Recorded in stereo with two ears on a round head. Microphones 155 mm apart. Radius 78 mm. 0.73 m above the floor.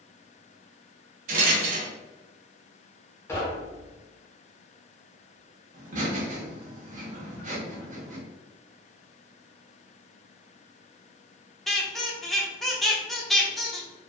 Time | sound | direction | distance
1.3 | a rattle | 50° right (ahead or behind) | 0.6 m
3.3 | knocking | 15° left (ahead or behind) | 0.9 m
5.7 | laughter | 45° right (ahead or behind) | 0.9 m
11.7 | a squeak | centre (ahead or behind) | 0.5 m